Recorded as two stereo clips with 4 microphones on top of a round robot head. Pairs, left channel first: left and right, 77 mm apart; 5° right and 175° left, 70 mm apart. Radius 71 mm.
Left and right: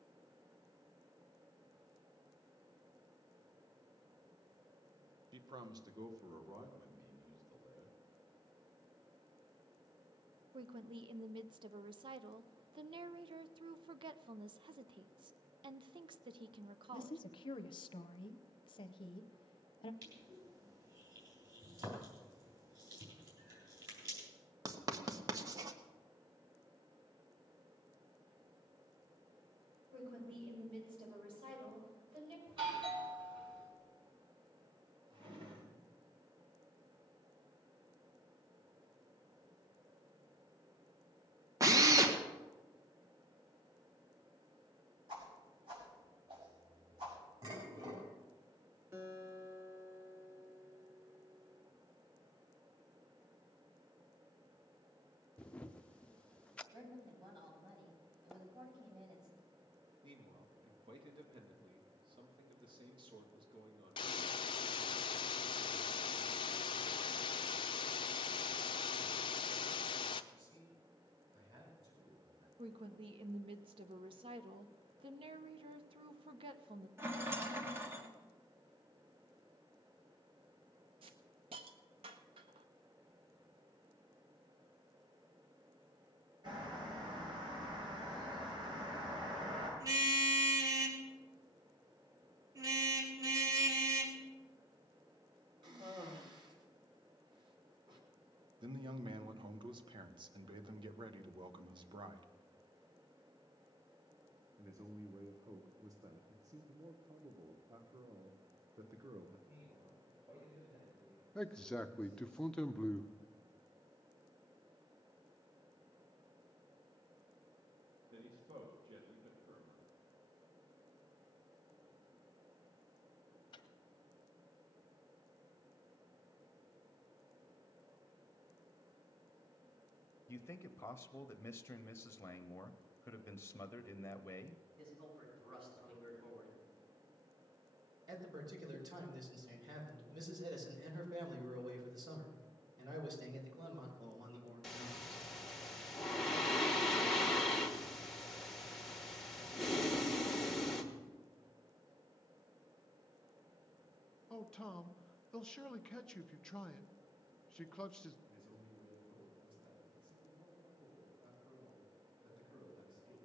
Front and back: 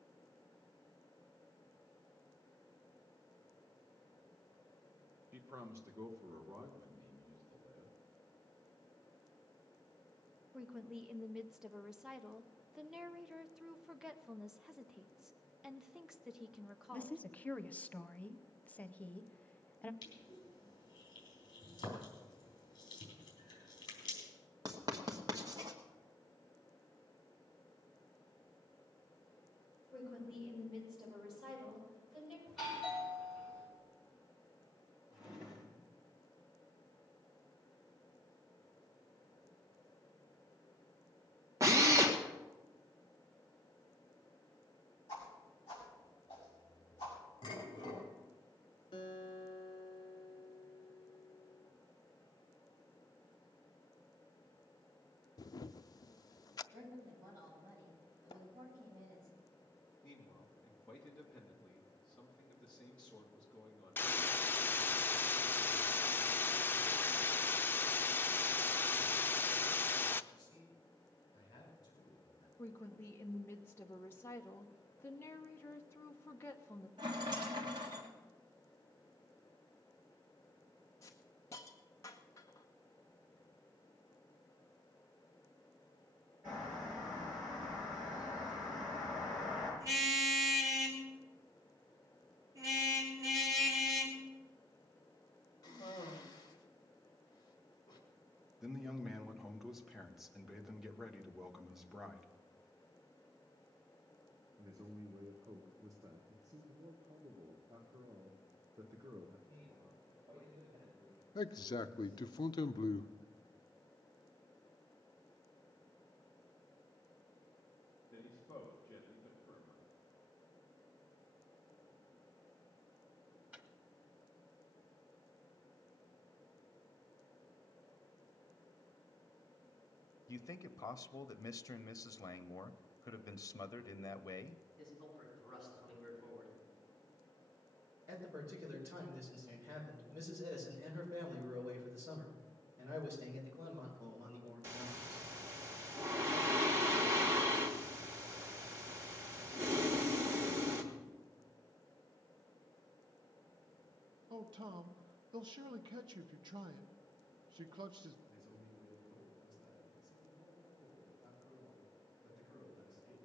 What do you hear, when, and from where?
5.3 s a man speaking: 115° right, 0.8 m; by 7.9 s 135° right, 4 m
10.5 s a woman speaking: 100° right, 0.7 m
16.9 s a woman speaking: 65° left, 0.8 m
20.0 s crushing: 40° right, 3.5 m
24.6 s writing: 130° right, 1.0 m
29.9 s a woman speaking: 100° right, 8 m
32.5 s a doorbell: 95° right, 7.5 m
35.1 s a drawer: 100° right, 3 m
41.6 s a drill: 135° right, 2 m
45.1 s a whoosh: 70° right, 7 m
47.4 s dishes clattering: 45° right, 5.5 m
48.9 s a guitar: 30° right, 2 m
55.4 s a camera shutter: 15° left, 0.5 m
56.7 s a woman speaking: 120° right, 8 m
58.3 s a splash: straight ahead, 1.0 m
60.0 s a man speaking: 80° right, 2.5 m
64.0 s a hiss: 55° left, 0.5 m
70.3 s a man speaking: 50° right, 6.5 m
72.6 s a woman speaking: 70° right, 1.0 m
77.0 s a rattle: 150° right, 1.7 m
81.0 s a hiss: 65° right, 0.7 m
86.4 s a bird: 115° right, 9.5 m
89.8 s a car horn: 130° right, 2.5 m
95.6 s a cough: 50° right, 3 m
98.6 s a man speaking: 100° right, 1.2 m
104.6 s a man speaking: 135° right, 1.1 m
109.5 s a man speaking: 150° right, 6 m
111.3 s a man speaking: 5° left, 0.5 m
118.1 s a man speaking: 70° right, 1.5 m
123.5 s a microwave: 110° left, 1.3 m
130.3 s a man speaking: 30° left, 0.7 m
134.8 s a man speaking: 95° right, 9.5 m
138.1 s a man speaking: 125° right, 4.5 m
144.6 s breathing: 170° left, 1.1 m
154.3 s a man speaking: 170° left, 0.7 m
158.2 s a man speaking: 100° right, 9 m